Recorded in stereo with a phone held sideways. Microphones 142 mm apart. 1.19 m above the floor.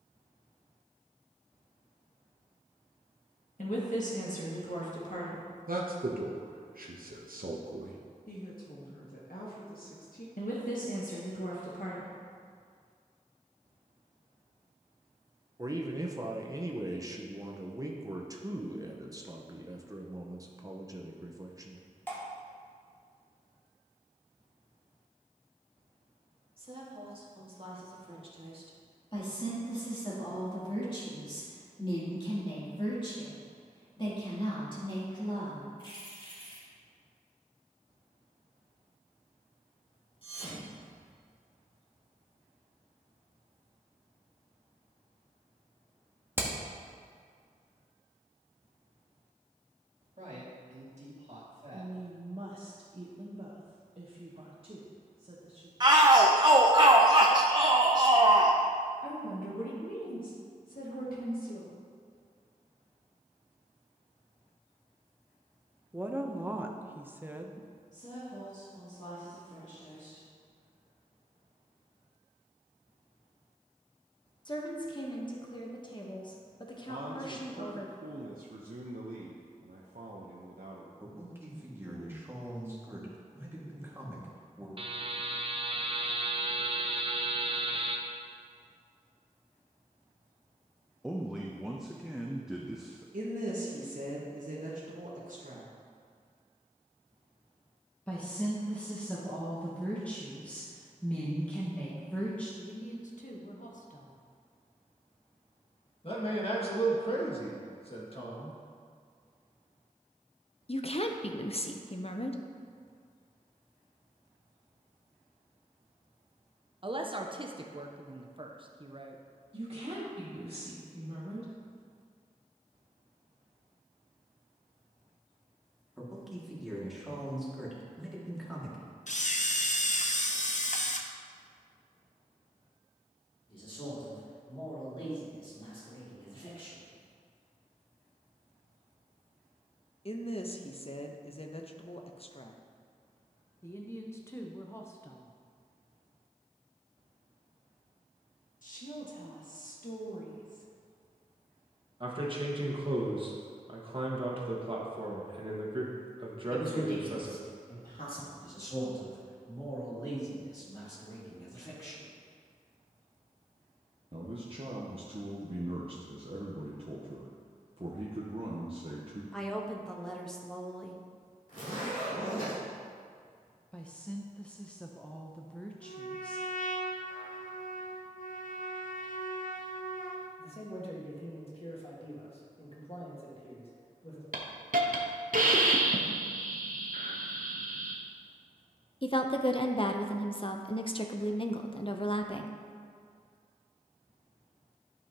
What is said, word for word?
And with this answer, the dwarf departed. That's the door, she said sulkily. He had told her that after the sixteenth... And with this answer, the dwarf departed. Or even if I anyway should want a wink or two, added Sloppy after a moment's apologetic reflection. Serve hot on slices of French toast. By synthesis of all the virtues, men can make virtue. They cannot make love. Fry it in deep hot fat. And you must eat them both if you want to, said the sheep. Ow! Ow! Ow! Ow! Ow! I wonder what he means, said Hortensio. What a lot, he said. Serve hot on slices of French toast. Servants came in to clear the tables, but the Count Marshal ordered. Coolness resumed the lead, and I followed him without a bulky figure with shawl and skirt might have been comic or. Only once again did this. In this, he said, is a vegetable extract. By synthesis of all the virtues, men can make virtue. The Indians, too, were hostile. That man acts a little crazy, said Tom. You can't be Lucy, he murmured. A less artistic work than the first, he wrote. You can't be Lucy, he murmured. Her bulky figure in a shawl and skirt might have been comic. It's a sort of moral laziness masquerading as affection. In this, he said, is a vegetable extract. The Indians, too, were hostile. She'll tell us stories. After changing clothes, I climbed onto the platform, and in the group of dreadful necessity. Impossible is a sort of moral laziness masquerading as affection. Now this child was too old to be nursed, as everybody told her, for he could run, say, two. I opened the letter slowly. By synthesis of all the virtues. The same winter the Athenians purified Delos, in compliance, it appears, with... He felt the good and bad within himself inextricably mingled and overlapping.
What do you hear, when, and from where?
3.6 s a woman speaking: 60° left (ahead or behind), 2.0 m
5.7 s a man speaking: 80° right, 0.8 m
8.3 s a woman speaking: 90° left, 1.2 m
10.4 s a woman speaking: 70° left (ahead or behind), 1.0 m
15.6 s a man speaking: 25° right (ahead or behind), 0.8 m
22.1 s dripping: 15° left (ahead or behind), 1.7 m
26.6 s a woman speaking: 40° right (ahead or behind), 1.8 m
29.1 s a woman speaking: 35° left (ahead or behind), 2.5 m
35.8 s keys jangling: 35° left (ahead or behind), 3 m
40.2 s a thud: 40° left (ahead or behind), 2.5 m
46.4 s hammering: 15° right (ahead or behind), 1.1 m
50.2 s a man speaking: 55° right (ahead or behind), 2.5 m
51.7 s a woman speaking: 40° right (ahead or behind), 1.0 m
55.8 s a shout: 30° right (ahead or behind), 0.6 m
59.0 s a woman speaking: 85° left, 1.7 m
65.9 s a woman speaking: 15° right (ahead or behind), 0.7 m
67.9 s a woman speaking: 55° left (ahead or behind), 2.5 m
74.5 s a woman speaking: 30° left (ahead or behind), 0.9 m
76.9 s a man speaking: 85° right, 0.7 m
81.0 s a man speaking: 15° right (ahead or behind), 1.7 m
84.8 s a buzzer: 40° right (ahead or behind), 0.7 m
91.0 s a man speaking: 5° right (ahead or behind), 0.6 m
93.1 s a woman speaking: 65° right (ahead or behind), 1.3 m
98.1 s a woman speaking: 10° left (ahead or behind), 1.3 m
102.6 s a woman speaking: 60° left (ahead or behind), 1.1 m
106.0 s a man speaking: 40° left (ahead or behind), 1.8 m
110.7 s a woman speaking: 45° left (ahead or behind), 0.6 m
116.8 s a woman speaking: 35° right (ahead or behind), 0.7 m
119.5 s a woman speaking: 45° right (ahead or behind), 2.5 m
126.0 s a man speaking: centre (ahead or behind), 2.0 m
129.1 s a camera shutter: 60° left (ahead or behind), 0.6 m
133.5 s a man speaking: 35° left (ahead or behind), 2.5 m
140.1 s a woman speaking: 45° left (ahead or behind), 0.7 m
143.6 s a woman speaking: 15° left (ahead or behind), 0.6 m
148.6 s a woman speaking: 65° left (ahead or behind), 1.5 m
152.0 s a man speaking: 35° right (ahead or behind), 1.3 m
156.5 s a man speaking: 80° left, 2 m
158.4 s a man speaking: 25° left (ahead or behind), 3 m
164.1 s a man speaking: 40° right (ahead or behind), 0.8 m
169.3 s a woman speaking: 5° left (ahead or behind), 1.0 m
171.5 s a zipper: 65° left (ahead or behind), 2.5 m
173.7 s a woman speaking: 10° left (ahead or behind), 0.6 m
175.8 s a trumpet: 65° left (ahead or behind), 0.6 m
180.4 s a man speaking: 45° left (ahead or behind), 1.5 m
184.3 s a hiss: 70° right (ahead or behind), 0.8 m
189.0 s a woman speaking: 40° left (ahead or behind), 0.5 m